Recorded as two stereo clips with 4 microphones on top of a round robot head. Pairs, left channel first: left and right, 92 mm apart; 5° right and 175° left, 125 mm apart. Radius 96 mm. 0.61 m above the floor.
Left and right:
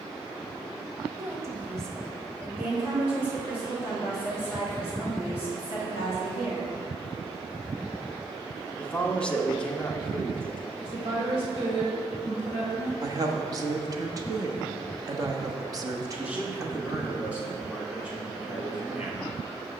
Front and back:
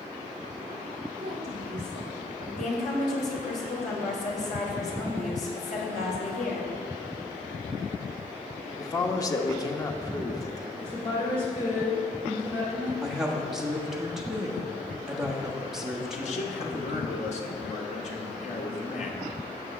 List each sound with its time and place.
1.2 s a woman speaking: 145° right, 4 m
2.6 s a woman speaking: 15° right, 3 m
8.8 s a man speaking: 20° left, 1.0 m
10.8 s a woman speaking: 60° right, 3.5 m
13.0 s a woman speaking: 100° right, 1.4 m
16.1 s a man speaking: 15° right, 1.6 m